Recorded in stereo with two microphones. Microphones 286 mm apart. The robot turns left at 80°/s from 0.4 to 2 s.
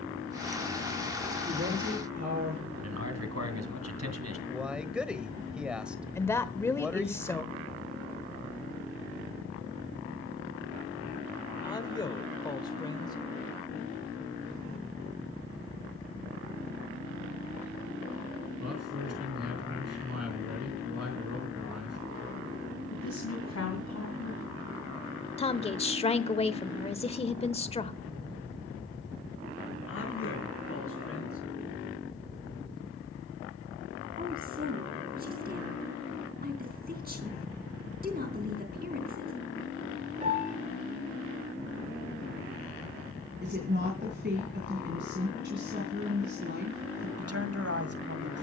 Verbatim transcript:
Eventually, power and art requiring as much attention as... Why, goody, he asked. And that really what is so... Adios, false friends. Well, first thing we have to do is smile, ready? Light will open your eyes. This is the crowded part. Tom Gates shrank away from her as if he had been struck. Adios, false friends. Poor Cindy, she stammered. I beseech you, do not believe appearances. Is it not the fate of the innocent to suffer in this life? He turned her eyes upon the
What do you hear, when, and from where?
1.4 s a woman speaking: 25° right, 7.5 m; by 2.7 s 65° right, 7.5 m
2.8 s a man speaking: 65° right (ahead or behind), 2 m
4.5 s a man speaking: 5° right (ahead or behind), 1.3 m
6.2 s a woman speaking: 10° left (ahead or behind), 1.2 m
11.6 s a man speaking: 15° left (ahead or behind), 1.0 m
18.6 s a man speaking: 65° right (ahead or behind), 5 m
22.9 s a woman speaking: 65° left (ahead or behind), 3 m
25.4 s a woman speaking: 20° left (ahead or behind), 0.9 m
29.9 s a man speaking: 50° left (ahead or behind), 5 m
34.2 s a woman speaking: 35° right (ahead or behind), 3.5 m
40.2 s a piano: 25° right (ahead or behind), 3.5 m
43.4 s a woman speaking: 35° right (ahead or behind), 2.5 m
47.2 s a woman speaking: 55° right (ahead or behind), 1.6 m